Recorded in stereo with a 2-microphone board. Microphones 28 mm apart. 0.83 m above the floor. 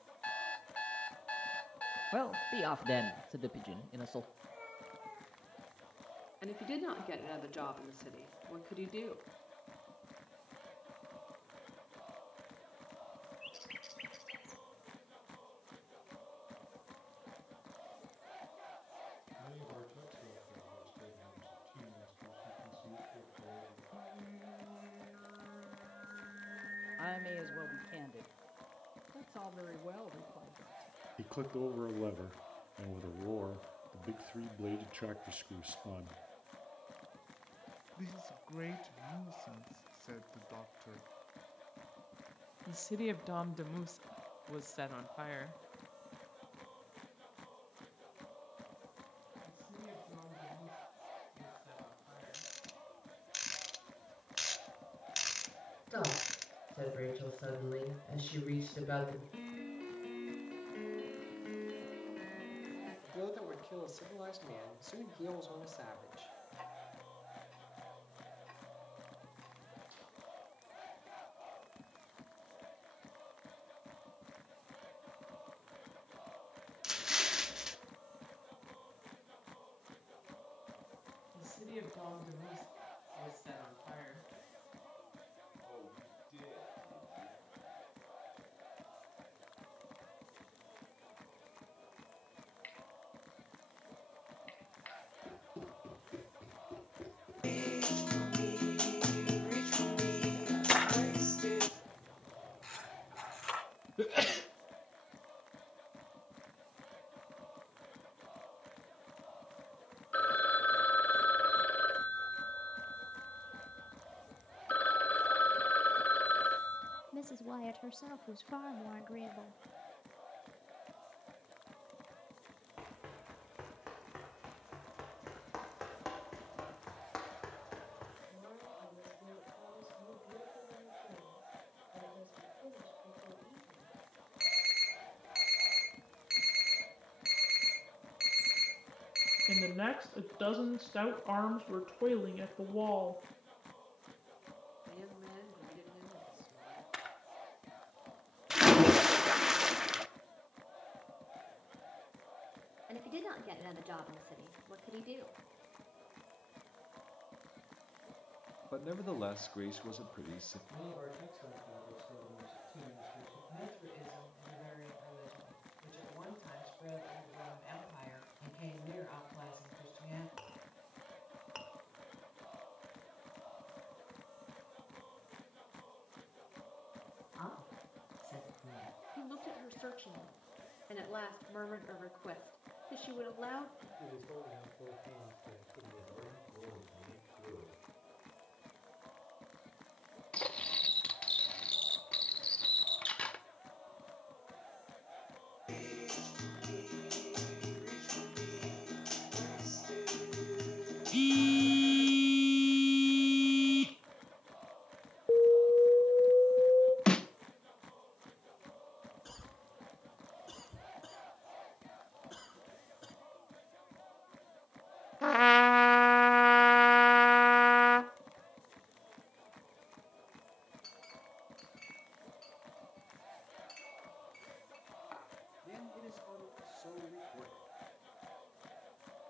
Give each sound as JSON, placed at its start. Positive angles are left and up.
{"t": 0.2, "sound": "an alarm clock", "side_deg": 55, "distance_m": 0.8}
{"t": 2.1, "sound": "a man speaking", "side_deg": -20, "distance_m": 0.6}
{"t": 4.4, "sound": "a cat meowing", "side_deg": -60, "distance_m": 7.0}
{"t": 6.4, "sound": "a woman speaking", "side_deg": 35, "distance_m": 2.0}
{"t": 13.4, "sound": "a bird", "side_deg": -10, "distance_m": 1.8}
{"t": 19.4, "sound": "a man speaking", "side_deg": -40, "distance_m": 6.5}
{"t": 23.9, "sound": "singing", "side_deg": -40, "distance_m": 2.0}
{"t": 27.0, "sound": "a woman speaking", "side_deg": -55, "distance_m": 0.8}
{"t": 29.1, "sound": "a woman speaking", "side_deg": -35, "distance_m": 1.0}
{"t": 31.2, "sound": "a man speaking", "side_deg": -55, "distance_m": 1.2}
{"t": 38.0, "sound": "a man speaking", "side_deg": 15, "distance_m": 0.9}
{"t": 42.7, "sound": "a woman speaking", "side_deg": 5, "distance_m": 0.6}
{"t": 49.4, "sound": "a woman speaking", "side_deg": -60, "distance_m": 7.0}
{"t": 52.3, "sound": "a rattle", "side_deg": -5, "distance_m": 0.8}
{"t": 55.9, "sound": "a woman speaking", "side_deg": 45, "distance_m": 9.0}
{"t": 59.3, "sound": "a piano", "side_deg": -30, "distance_m": 4.0}
{"t": 63.0, "sound": "a man speaking", "side_deg": -5, "distance_m": 3.0}
{"t": 66.5, "sound": "ticking", "side_deg": -40, "distance_m": 5.5}
{"t": 69.9, "sound": "a snare drum", "side_deg": -70, "distance_m": 5.5}
{"t": 76.8, "sound": "an explosion", "side_deg": -20, "distance_m": 0.6}
{"t": 81.3, "sound": "a woman speaking", "side_deg": -5, "distance_m": 6.0}
{"t": 85.7, "sound": "a man speaking", "side_deg": -25, "distance_m": 7.5}
{"t": 92.6, "sound": "cutlery clinking", "side_deg": 70, "distance_m": 4.0}
{"t": 95.2, "sound": "running footsteps", "side_deg": -80, "distance_m": 10.0}
{"t": 97.4, "sound": "a guitar", "side_deg": 40, "distance_m": 0.8}
{"t": 100.7, "sound": "a camera shutter", "side_deg": 5, "distance_m": 9.5}
{"t": 104.0, "sound": "a sneeze", "side_deg": 0, "distance_m": 1.1}
{"t": 110.1, "sound": "a phone ringing", "side_deg": 70, "distance_m": 0.6}
{"t": 117.1, "sound": "a woman speaking", "side_deg": 20, "distance_m": 0.6}
{"t": 122.8, "sound": "running footsteps", "side_deg": -35, "distance_m": 4.0}
{"t": 128.3, "sound": "a woman speaking", "side_deg": -70, "distance_m": 4.5}
{"t": 134.4, "sound": "an alarm", "side_deg": -20, "distance_m": 6.0}
{"t": 139.5, "sound": "a woman speaking", "side_deg": -25, "distance_m": 1.5}
{"t": 144.9, "sound": "a woman speaking", "side_deg": -50, "distance_m": 2.5}
{"t": 146.9, "sound": "a camera shutter", "side_deg": -5, "distance_m": 2.5}
{"t": 148.5, "sound": "a splash", "side_deg": -15, "distance_m": 0.6}
{"t": 152.9, "sound": "a woman speaking", "side_deg": -70, "distance_m": 2.5}
{"t": 158.7, "sound": "a man speaking", "side_deg": 45, "distance_m": 1.3}
{"t": 160.7, "sound": "a man speaking", "side_deg": -35, "distance_m": 5.5}
{"t": 163.5, "sound": "a woman speaking", "side_deg": 50, "distance_m": 7.0}
{"t": 170.4, "sound": "a clink", "side_deg": -20, "distance_m": 1.7}
{"t": 177.4, "sound": "a woman speaking", "side_deg": 25, "distance_m": 7.5}
{"t": 179.2, "sound": "a woman speaking", "side_deg": 60, "distance_m": 2.5}
{"t": 184.0, "sound": "a man speaking", "side_deg": 65, "distance_m": 2.0}
{"t": 186.0, "sound": "a man speaking", "side_deg": -70, "distance_m": 8.0}
{"t": 190.3, "sound": "cutlery clinking", "side_deg": 45, "distance_m": 0.7}
{"t": 195.7, "sound": "a guitar", "side_deg": 15, "distance_m": 1.8}
{"t": 201.1, "sound": "a phone buzzing", "side_deg": 5, "distance_m": 1.0}
{"t": 205.3, "sound": "an alarm", "side_deg": 65, "distance_m": 0.7}
{"t": 207.1, "sound": "a snare drum", "side_deg": 30, "distance_m": 0.7}
{"t": 209.2, "sound": "a cough", "side_deg": 5, "distance_m": 1.2}
{"t": 215.2, "sound": "a trumpet", "side_deg": 10, "distance_m": 0.6}
{"t": 220.8, "sound": "a clink", "side_deg": 15, "distance_m": 4.5}
{"t": 225.6, "sound": "a man speaking", "side_deg": 0, "distance_m": 1.9}